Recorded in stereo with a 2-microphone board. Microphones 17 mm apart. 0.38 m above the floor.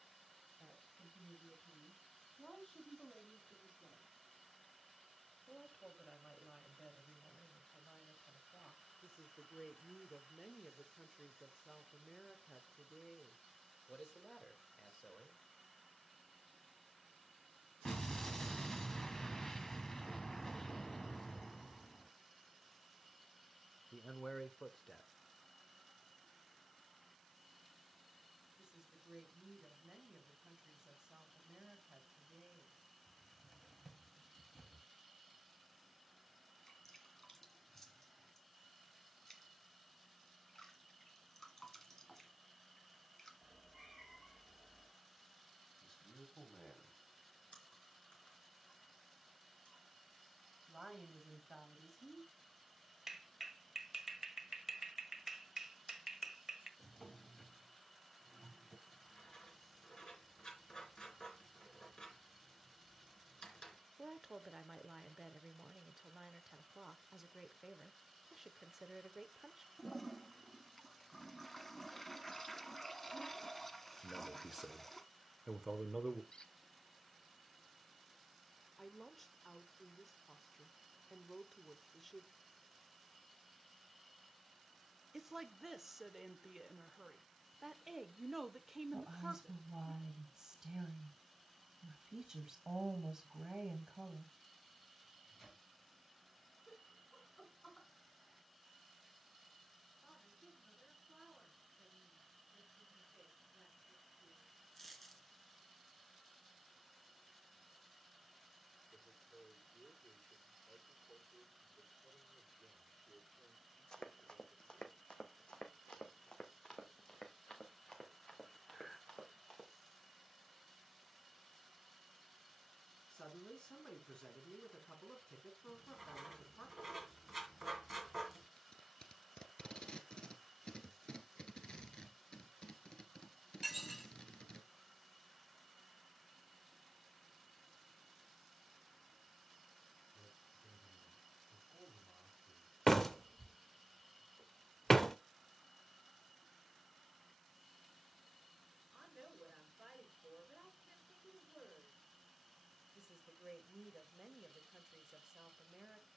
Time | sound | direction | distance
0.6 | a woman speaking | 35° left (ahead or behind) | 2.5 m
5.5 | a woman speaking | 40° left (ahead or behind) | 2 m
9.0 | a woman speaking | 10° left (ahead or behind) | 0.8 m
13.9 | a man speaking | 30° left (ahead or behind) | 1.4 m
17.9 | an explosion | 25° left (ahead or behind) | 1.0 m
23.9 | a man speaking | 25° left (ahead or behind) | 0.8 m
28.6 | a woman speaking | 50° right (ahead or behind) | 1.9 m
33.1 | a cupboard door | 5° left (ahead or behind) | 2.5 m
36.7 | dripping | 20° left (ahead or behind) | 1.9 m
43.4 | a cat meowing | 35° right (ahead or behind) | 5.5 m
45.8 | a man speaking | 35° left (ahead or behind) | 2 m
47.5 | chewing | 80° left | 3.5 m
50.7 | a woman speaking | centre (ahead or behind) | 2.5 m
53.1 | a clap | 20° right (ahead or behind) | 1.8 m
56.8 | a drawer | 15° left (ahead or behind) | 1.3 m
58.9 | writing | 50° left (ahead or behind) | 2.5 m
64.0 | a woman speaking | 15° right (ahead or behind) | 0.8 m
69.8 | a toilet flushing | 10° left (ahead or behind) | 0.8 m
74.0 | a man speaking | 5° right (ahead or behind) | 0.9 m
76.3 | a squeak | 60° left (ahead or behind) | 0.8 m
78.8 | a woman speaking | 10° left (ahead or behind) | 0.8 m
85.1 | a woman speaking | 15° right (ahead or behind) | 0.8 m
88.9 | a woman speaking | 25° right (ahead or behind) | 1.9 m
95.0 | a microwave | 10° left (ahead or behind) | 4 m
96.7 | laughter | 35° left (ahead or behind) | 4 m
100.0 | a woman speaking | centre (ahead or behind) | 4.5 m
104.8 | a dropped coin | 5° left (ahead or behind) | 2 m
108.9 | a man speaking | 50° left (ahead or behind) | 7 m
113.9 | running footsteps | 55° left (ahead or behind) | 1.2 m
118.7 | breathing | 30° left (ahead or behind) | 1.1 m
123.1 | a man speaking | 65° left (ahead or behind) | 3.5 m
125.7 | writing | 15° right (ahead or behind) | 2.5 m
128.6 | tape being pulled | 60° left (ahead or behind) | 1.2 m
133.6 | dishes clattering | 5° left (ahead or behind) | 0.7 m
140.1 | a man speaking | 25° right (ahead or behind) | 4.5 m
142.9 | a door slam | 25° left (ahead or behind) | 0.5 m
148.9 | a woman speaking | 30° right (ahead or behind) | 5.5 m
152.9 | a woman speaking | 30° right (ahead or behind) | 1.2 m